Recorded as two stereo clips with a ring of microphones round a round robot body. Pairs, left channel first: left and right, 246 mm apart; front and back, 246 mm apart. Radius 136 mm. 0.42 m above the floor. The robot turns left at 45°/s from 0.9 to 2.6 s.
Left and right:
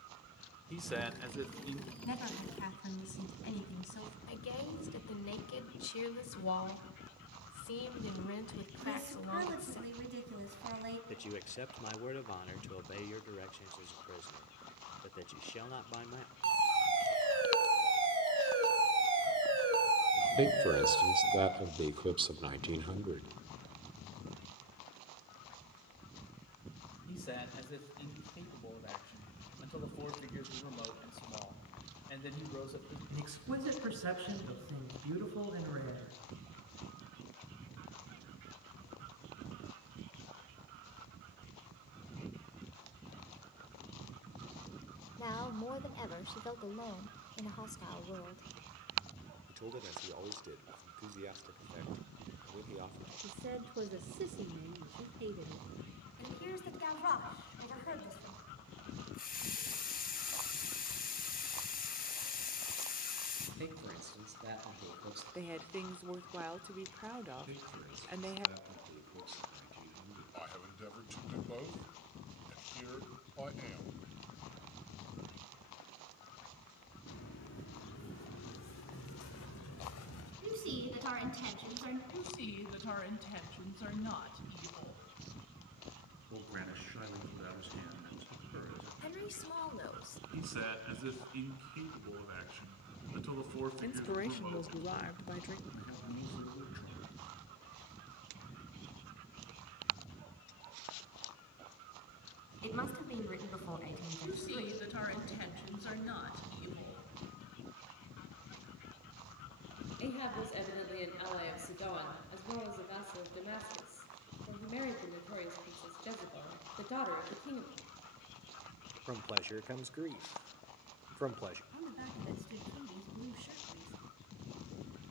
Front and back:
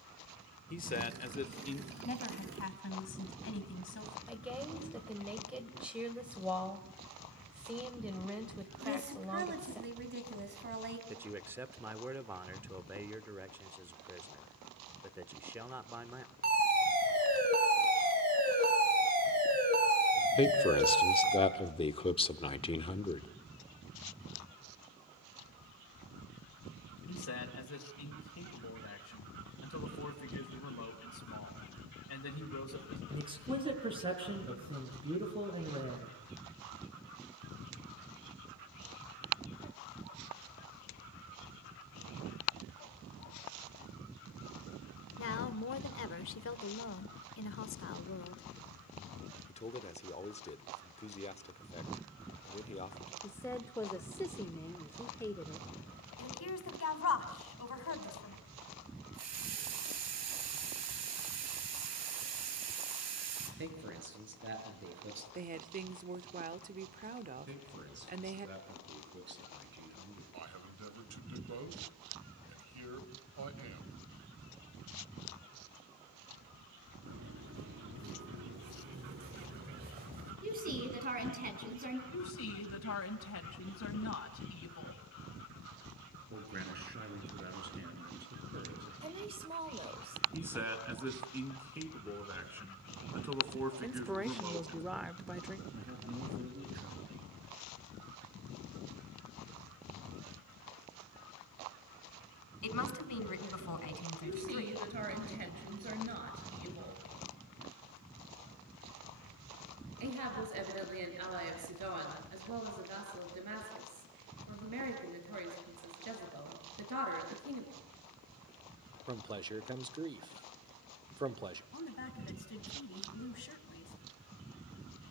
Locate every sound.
0.7 s a man speaking: straight ahead, 1.2 m; by 1.9 s 45° right, 1.2 m
2.0 s a woman speaking: 65° left, 2.5 m; by 4.2 s 40° left, 2.5 m
4.3 s a woman speaking: 95° left, 2.5 m
8.8 s a woman speaking: 135° right, 3.5 m
11.1 s a man speaking: 110° left, 0.8 m
16.4 s a fire alarm: 125° right, 7 m
20.4 s a man speaking: 45° right, 1.0 m
27.1 s a man speaking: 20° left, 2.5 m
33.1 s a man speaking: 110° right, 5.5 m
45.2 s a woman speaking: 15° left, 1.3 m
49.5 s a man speaking: 50° right, 1.0 m
53.2 s a woman speaking: 75° right, 1.1 m
56.2 s a woman speaking: 35° left, 2.5 m
59.1 s a running tap: 145° left, 5 m
63.6 s a man speaking: 140° right, 6.5 m
65.3 s a woman speaking: 170° right, 0.9 m
67.5 s a man speaking: 135° right, 5.5 m
70.3 s a man speaking: straight behind, 2.5 m
77.1 s footsteps: 130° left, 6.5 m; by 80.3 s 120° left, 5.5 m
80.4 s a woman speaking: 125° right, 4.5 m
82.1 s a woman speaking: 30° left, 2 m
86.3 s a man speaking: 130° right, 6.5 m
89.0 s a woman speaking: 115° left, 2 m
90.3 s a man speaking: 100° right, 5 m
93.8 s a woman speaking: 95° left, 0.9 m
95.7 s a man speaking: 120° left, 4.5 m
102.6 s a woman speaking: 5° left, 3.5 m
104.2 s a woman speaking: 120° left, 5.5 m
110.0 s a woman speaking: 155° left, 6.5 m
119.1 s a man speaking: 150° right, 0.8 m
121.7 s a woman speaking: 35° right, 3.5 m